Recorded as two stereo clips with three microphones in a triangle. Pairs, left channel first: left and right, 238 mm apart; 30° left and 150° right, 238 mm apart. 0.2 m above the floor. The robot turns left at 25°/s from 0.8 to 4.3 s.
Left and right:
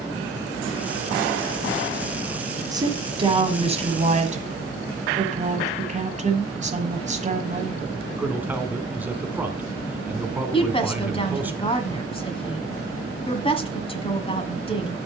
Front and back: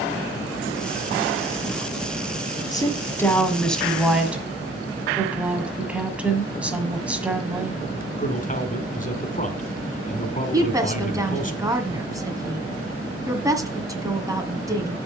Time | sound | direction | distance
2.7 | a woman speaking | 30° right | 1.8 m
8.2 | a man speaking | 10° right | 1.8 m
10.5 | a woman speaking | 145° left | 1.7 m